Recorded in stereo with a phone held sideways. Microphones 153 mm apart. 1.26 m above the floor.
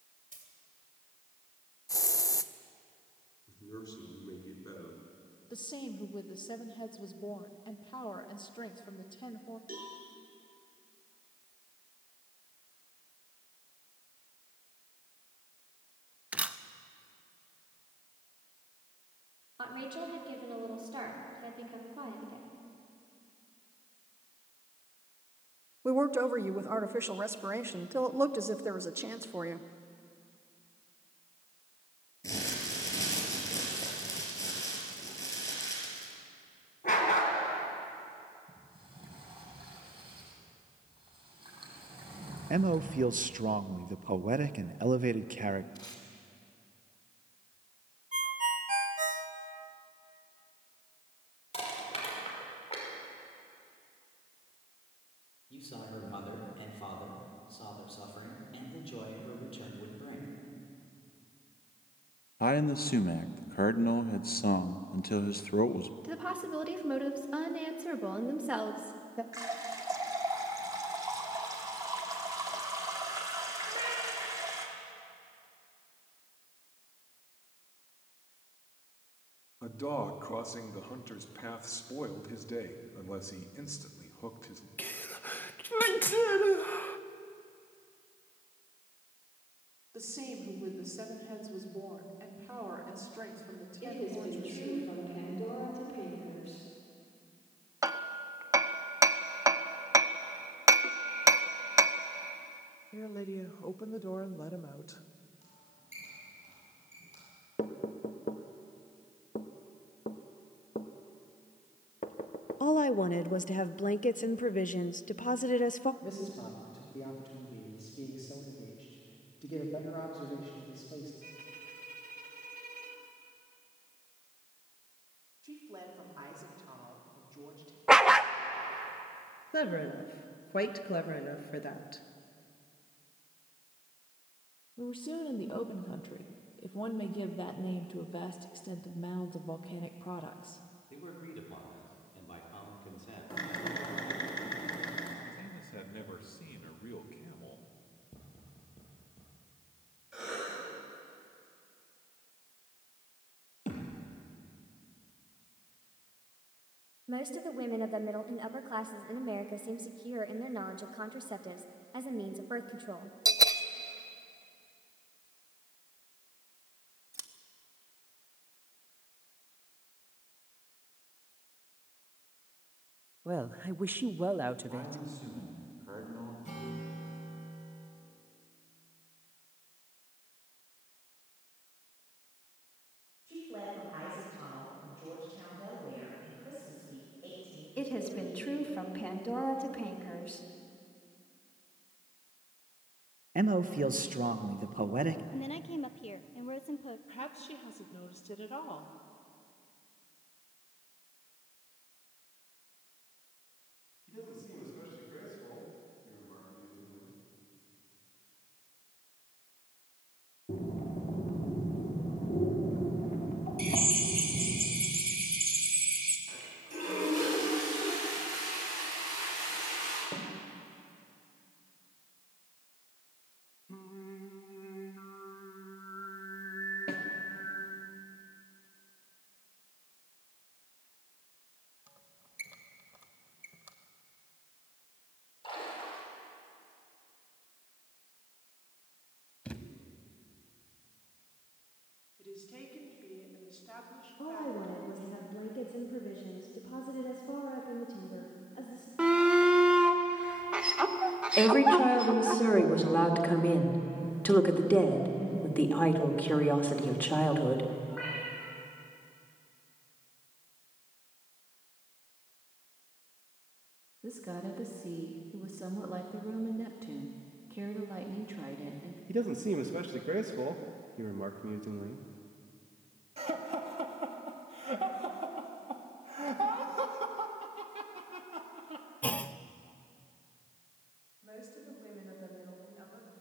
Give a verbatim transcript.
With nursing, you may get better. The same who with the seven heads was born, and power and strength from the ten horns. Aunt Rachel had given a little start. I think I'm quiet again. We worked over you with artificial respiration till it looked as if there was a chance for you. M O feels strongly the poetic and elevated character. You saw her mother and father, saw their suffering, and the joy her return would bring. High in the sumac, the cardinal had sung until his throat was... To the possibility of motives unanswerable in themselves. That... A dog crossing the hunter's path spoiled his day, unless he instantly hooked his... The same who with the seven heads was born, and power and strength from the ten horns. It has been true from Pandora to Panthers. Here, Lydia, open the door and let him out. All I wanted was to have blankets and provisions deposited as far... Missus Bonner took the opportunity of his being so engaged to get a better observation of his face. She fled from Isaac Tunnel in Georgetown. Clever enough. Quite clever enough for that. We were soon in the open country, if one may give that name to a vast extent of mounds of volcanic products. They were agreed upon, and by common consent. Amos had never seen a real camel. Most of the women of the middle and upper classes in America seem secure in their knowledge of contraceptives as a means of birth control. Well, I wish you well out of it. Cardinal. She fled from Isaac Tunnel in Georgetown, Delaware in Christmas week eighteen. It has been true from Pandora to Pankhurst. M O feels strongly the poetic. And then I came up here and wrote some poetry. Perhaps she hasn't noticed it at all. He doesn't seem especially graceful, you remarked musingly. It is taken to be an established fact. All I wanted was to have blankets and provisions deposited as far up in the timber as the... Every child in Surrey was allowed to come in to look at the dead with the idle curiosity of childhood. This god of the sea, who was somewhat like the Roman Neptune, carried a lightning trident and... He doesn't seem especially graceful, he remarked musingly.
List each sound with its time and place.
0.3 s a dropped coin: 60° right (ahead or behind), 3 m
1.9 s a hiss: 20° left (ahead or behind), 0.5 m
3.5 s a man speaking: 30° left (ahead or behind), 4 m
5.5 s a woman speaking: 30° left (ahead or behind), 1.3 m
9.7 s a cowbell: 70° right (ahead or behind), 5 m
16.3 s a camera shutter: 10° right (ahead or behind), 0.7 m
19.6 s a woman speaking: 30° right (ahead or behind), 4 m
25.9 s a woman speaking: 15° right (ahead or behind), 0.9 m
32.2 s crumpling: 20° left (ahead or behind), 4.5 m
36.8 s a dog barking: 60° left (ahead or behind), 4 m
38.5 s a sliding door: 35° right (ahead or behind), 7.5 m
42.5 s a man speaking: 60° right (ahead or behind), 0.5 m
45.8 s tape being pulled: 25° left (ahead or behind), 3 m
48.1 s a ringtone: 55° right (ahead or behind), 1.1 m
51.5 s crushing: 45° left (ahead or behind), 5.5 m
55.5 s a man speaking: 40° left (ahead or behind), 4.5 m
62.4 s a man speaking: 80° left, 0.7 m
66.0 s a woman speaking: 10° right (ahead or behind), 1.8 m
69.3 s a running tap: 25° right (ahead or behind), 2 m
73.7 s a cat meowing: 30° right (ahead or behind), 4.5 m
79.6 s a man speaking: 20° left (ahead or behind), 1.6 m
84.8 s a sneeze: 10° left (ahead or behind), 0.9 m
89.9 s a woman speaking: 20° right (ahead or behind), 3.5 m
93.8 s a woman speaking: 45° left (ahead or behind), 4.5 m
97.8 s hammering: 20° right (ahead or behind), 0.6 m
102.9 s a woman speaking: 20° left (ahead or behind), 0.9 m
105.4 s a squeak: 50° left (ahead or behind), 7.5 m
107.6 s knocking: 55° left (ahead or behind), 0.9 m
112.6 s a woman speaking: 55° left (ahead or behind), 0.6 m
116.0 s a man speaking: 40° left (ahead or behind), 2.5 m
121.2 s a violin: 70° right (ahead or behind), 2.5 m
125.4 s a woman speaking: 25° right (ahead or behind), 3.5 m
127.9 s a dog barking: 5° right (ahead or behind), 0.7 m
129.5 s a woman speaking: 90° left, 1.2 m
134.8 s a woman speaking: 35° left (ahead or behind), 1.0 m
140.9 s a man speaking: 50° left (ahead or behind), 3 m
143.3 s typing on a keyboard: 30° left (ahead or behind), 3 m
145.2 s a man speaking: 80° left, 1.8 m
148.1 s tapping: 40° left (ahead or behind), 8 m
150.1 s a cough: 5° right (ahead or behind), 10 m
153.7 s a thud: 55° left (ahead or behind), 4 m
157.1 s a woman speaking: 30° right (ahead or behind), 1.4 m
163.2 s a bell: 25° right (ahead or behind), 0.6 m
167.1 s scissors: 20° right (ahead or behind), 0.9 m
173.2 s a woman speaking: 15° right (ahead or behind), 0.5 m
174.7 s a man speaking: 20° right (ahead or behind), 4 m
176.4 s a guitar: 55° left (ahead or behind), 3.5 m
183.3 s a woman speaking: 20° right (ahead or behind), 5.5 m
187.8 s a woman speaking: 10° left (ahead or behind), 2.5 m
193.3 s a man speaking: 60° right (ahead or behind), 0.9 m
195.3 s a woman speaking: 45° left (ahead or behind), 0.6 m
197.1 s a woman speaking: 45° left (ahead or behind), 1.4 m
204.1 s a man speaking: 60° left (ahead or behind), 8.5 m
210.5 s breathing: 65° left (ahead or behind), 3 m
213.6 s a drill: 75° right (ahead or behind), 2.5 m
216.3 s a toilet flushing: 55° left (ahead or behind), 9.5 m
220.1 s a snare drum: 35° left (ahead or behind), 4 m
223.7 s singing: 30° left (ahead or behind), 1.8 m
226.9 s a snare drum: 80° left, 2 m
231.9 s a squeak: 15° right (ahead or behind), 1.3 m
235.4 s a splash: 35° left (ahead or behind), 5.5 m
239.4 s a thud: 10° left (ahead or behind), 1.2 m
242.2 s a woman speaking: 5° left (ahead or behind), 3.5 m
244.2 s a woman speaking: 55° left (ahead or behind), 1.9 m
249.0 s a shout: 5° right (ahead or behind), 1.6 m
251.4 s a woman speaking: 10° left (ahead or behind), 2 m
257.9 s a cat meowing: 5° left (ahead or behind), 8.5 m
264.0 s a woman speaking: 15° right (ahead or behind), 1.6 m
269.1 s a man speaking: 55° right (ahead or behind), 1.0 m
273.2 s laughter: 40° right (ahead or behind), 2 m
279.0 s a clunk: 10° left (ahead or behind), 0.6 m
281.2 s a woman speaking: 20° right (ahead or behind), 6.5 m